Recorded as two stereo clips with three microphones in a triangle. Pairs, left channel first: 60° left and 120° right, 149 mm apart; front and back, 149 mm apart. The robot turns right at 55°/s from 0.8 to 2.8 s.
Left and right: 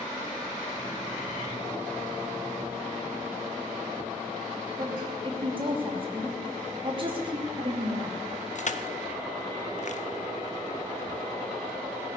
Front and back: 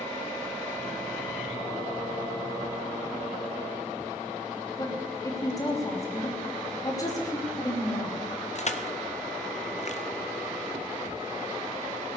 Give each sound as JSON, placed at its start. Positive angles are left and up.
{"t": 4.8, "sound": "a woman speaking", "azimuth_deg": -65, "distance_m": 3.0}
{"t": 8.6, "sound": "crushing", "azimuth_deg": 35, "distance_m": 1.0}